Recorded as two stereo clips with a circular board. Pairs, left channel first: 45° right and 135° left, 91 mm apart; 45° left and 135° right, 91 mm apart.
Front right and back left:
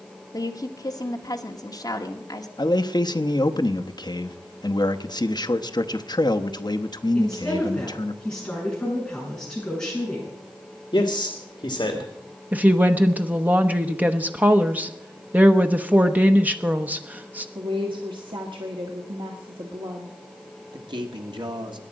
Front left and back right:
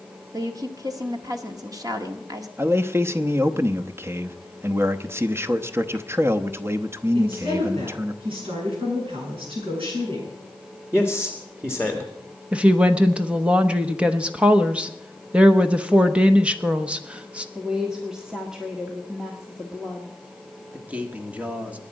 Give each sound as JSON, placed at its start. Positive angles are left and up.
{"t": 0.3, "sound": "a woman speaking", "azimuth_deg": -90, "distance_m": 1.4}
{"t": 2.6, "sound": "a man speaking", "azimuth_deg": -75, "distance_m": 0.9}
{"t": 7.2, "sound": "a woman speaking", "azimuth_deg": -125, "distance_m": 8.5}
{"t": 10.9, "sound": "a man speaking", "azimuth_deg": -60, "distance_m": 1.6}
{"t": 12.5, "sound": "a woman speaking", "azimuth_deg": 170, "distance_m": 0.9}
{"t": 17.6, "sound": "a woman speaking", "azimuth_deg": 145, "distance_m": 1.8}
{"t": 20.7, "sound": "a man speaking", "azimuth_deg": 150, "distance_m": 1.9}